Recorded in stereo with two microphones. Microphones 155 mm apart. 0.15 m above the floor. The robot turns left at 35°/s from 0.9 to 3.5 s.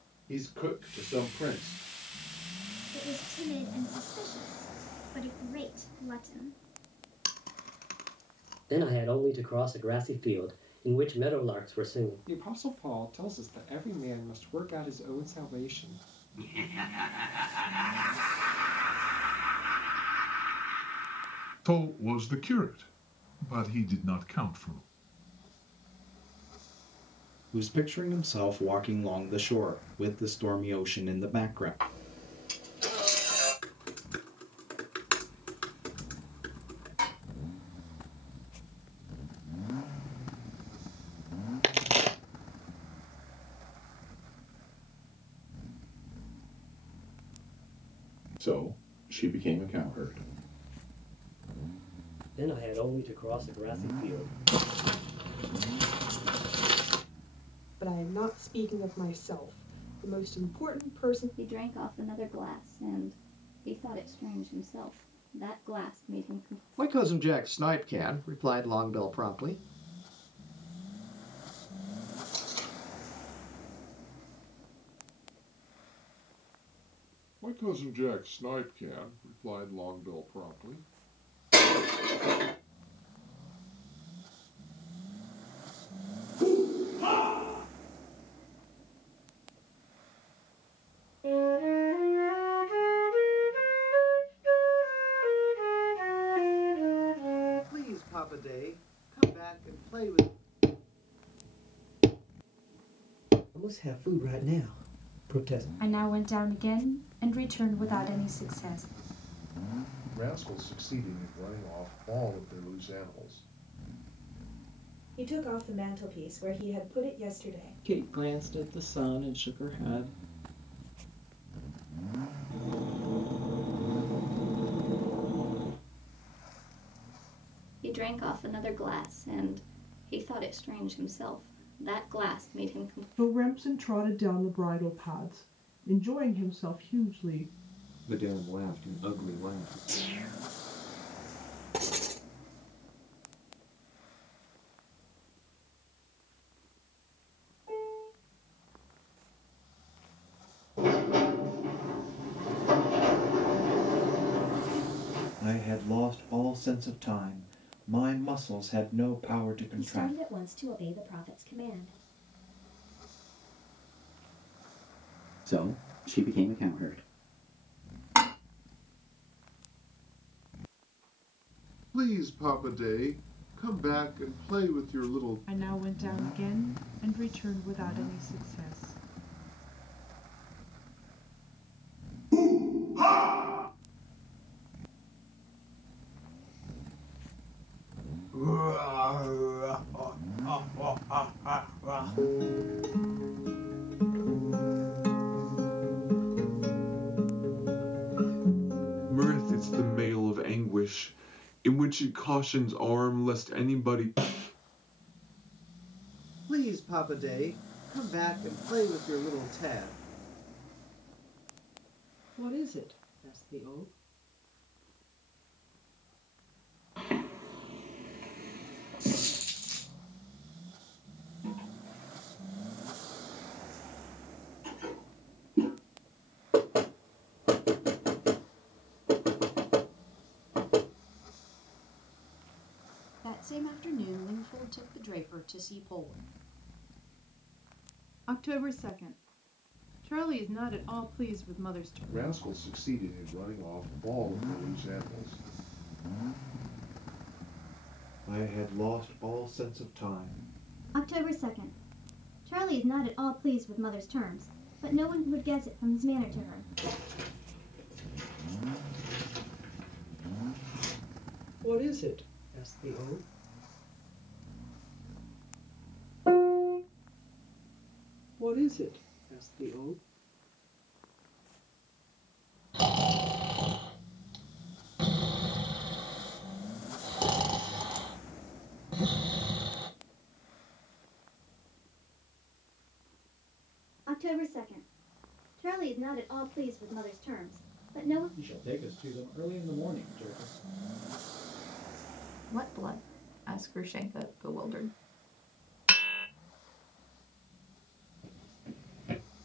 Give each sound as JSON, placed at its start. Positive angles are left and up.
{"t": 0.3, "sound": "a man speaking", "azimuth_deg": -5, "distance_m": 4.0}
{"t": 2.9, "sound": "a woman speaking", "side_deg": 10, "distance_m": 3.0}
{"t": 7.2, "sound": "chewing", "side_deg": 75, "distance_m": 0.6}
{"t": 8.7, "sound": "a man speaking", "side_deg": -25, "distance_m": 2.5}
{"t": 12.3, "sound": "a man speaking", "side_deg": -45, "distance_m": 3.0}
{"t": 16.4, "sound": "laughter", "side_deg": -10, "distance_m": 1.5}
{"t": 21.6, "sound": "a man speaking", "side_deg": 0, "distance_m": 1.1}
{"t": 27.5, "sound": "a man speaking", "side_deg": -45, "distance_m": 2.5}
{"t": 31.8, "sound": "a camera shutter", "side_deg": -70, "distance_m": 5.5}
{"t": 33.6, "sound": "typing on a keyboard", "side_deg": 10, "distance_m": 1.8}
{"t": 37.0, "sound": "dishes clattering", "side_deg": -80, "distance_m": 7.0}
{"t": 41.6, "sound": "a crack", "side_deg": -45, "distance_m": 0.6}
{"t": 48.4, "sound": "a man speaking", "side_deg": -65, "distance_m": 3.5}
{"t": 52.4, "sound": "a man speaking", "side_deg": -55, "distance_m": 4.5}
{"t": 54.5, "sound": "crumpling", "side_deg": -35, "distance_m": 0.6}
{"t": 57.8, "sound": "a woman speaking", "side_deg": 35, "distance_m": 1.3}
{"t": 61.4, "sound": "a woman speaking", "side_deg": -60, "distance_m": 6.5}
{"t": 66.8, "sound": "a man speaking", "side_deg": -30, "distance_m": 1.2}
{"t": 72.3, "sound": "tape being pulled", "side_deg": -40, "distance_m": 2.5}
{"t": 77.4, "sound": "a man speaking", "side_deg": -45, "distance_m": 1.9}
{"t": 81.5, "sound": "breaking glass", "side_deg": -80, "distance_m": 3.5}
{"t": 86.4, "sound": "a shout", "side_deg": -40, "distance_m": 2.5}
{"t": 91.2, "sound": "a flute", "side_deg": -85, "distance_m": 4.0}
{"t": 97.7, "sound": "a man speaking", "side_deg": 15, "distance_m": 1.6}
{"t": 99.2, "sound": "a thud", "side_deg": -55, "distance_m": 0.7}
{"t": 103.5, "sound": "a man speaking", "side_deg": -60, "distance_m": 2.5}
{"t": 105.8, "sound": "a woman speaking", "side_deg": 20, "distance_m": 1.6}
{"t": 110.2, "sound": "a man speaking", "side_deg": -35, "distance_m": 3.0}
{"t": 115.2, "sound": "a woman speaking", "side_deg": -65, "distance_m": 4.0}
{"t": 117.8, "sound": "a woman speaking", "side_deg": -40, "distance_m": 2.0}
{"t": 122.5, "sound": "breathing", "side_deg": -70, "distance_m": 3.0}
{"t": 127.8, "sound": "a woman speaking", "side_deg": -45, "distance_m": 2.0}
{"t": 133.2, "sound": "a woman speaking", "side_deg": -20, "distance_m": 1.8}
{"t": 138.1, "sound": "a man speaking", "side_deg": -55, "distance_m": 4.0}
{"t": 139.9, "sound": "a whoosh", "side_deg": -55, "distance_m": 6.5}
{"t": 141.7, "sound": "writing", "side_deg": -45, "distance_m": 0.9}
{"t": 147.7, "sound": "a piano", "side_deg": -65, "distance_m": 6.0}
{"t": 150.8, "sound": "a sliding door", "side_deg": -55, "distance_m": 5.5}
{"t": 155.4, "sound": "a man speaking", "side_deg": -55, "distance_m": 3.0}
{"t": 159.8, "sound": "a woman speaking", "side_deg": -50, "distance_m": 3.5}
{"t": 165.5, "sound": "a man speaking", "side_deg": -60, "distance_m": 6.0}
{"t": 168.2, "sound": "dishes clattering", "side_deg": -15, "distance_m": 0.7}
{"t": 171.9, "sound": "a man speaking", "side_deg": -25, "distance_m": 1.9}
{"t": 175.5, "sound": "a woman speaking", "side_deg": -10, "distance_m": 1.7}
{"t": 182.3, "sound": "a shout", "side_deg": -20, "distance_m": 1.1}
{"t": 188.3, "sound": "laughter", "side_deg": -20, "distance_m": 1.1}
{"t": 192.2, "sound": "a guitar", "side_deg": 10, "distance_m": 1.2}
{"t": 199.1, "sound": "a man speaking", "side_deg": 0, "distance_m": 1.7}
{"t": 204.2, "sound": "a snare drum", "side_deg": -50, "distance_m": 1.9}
{"t": 206.5, "sound": "a man speaking", "side_deg": -25, "distance_m": 2.5}
{"t": 212.4, "sound": "a woman speaking", "side_deg": -30, "distance_m": 1.8}
{"t": 217.0, "sound": "footsteps", "side_deg": 0, "distance_m": 0.7}
{"t": 219.0, "sound": "a dropped coin", "side_deg": -70, "distance_m": 3.0}
{"t": 221.4, "sound": "a toilet flushing", "side_deg": -75, "distance_m": 5.5}
{"t": 226.5, "sound": "knocking", "side_deg": -75, "distance_m": 3.5}
{"t": 233.2, "sound": "a woman speaking", "side_deg": 25, "distance_m": 1.6}
{"t": 238.3, "sound": "a woman speaking", "side_deg": -5, "distance_m": 1.6}
{"t": 242.1, "sound": "a man speaking", "side_deg": -70, "distance_m": 3.0}
{"t": 248.3, "sound": "a man speaking", "side_deg": -60, "distance_m": 3.0}
{"t": 250.9, "sound": "a woman speaking", "side_deg": -25, "distance_m": 1.3}
{"t": 256.8, "sound": "crumpling", "side_deg": -70, "distance_m": 3.5}
{"t": 261.6, "sound": "a woman speaking", "side_deg": -60, "distance_m": 4.0}
{"t": 266.3, "sound": "a piano", "side_deg": -30, "distance_m": 1.0}
{"t": 268.4, "sound": "a woman speaking", "side_deg": -65, "distance_m": 6.5}
{"t": 272.7, "sound": "snoring", "side_deg": -30, "distance_m": 1.2}
{"t": 284.1, "sound": "a woman speaking", "side_deg": -75, "distance_m": 6.0}
{"t": 288.4, "sound": "a man speaking", "side_deg": -55, "distance_m": 3.0}
{"t": 292.5, "sound": "a woman speaking", "side_deg": -15, "distance_m": 1.5}
{"t": 295.9, "sound": "a bell", "side_deg": -10, "distance_m": 0.6}
{"t": 298.2, "sound": "a drawer", "side_deg": -60, "distance_m": 3.0}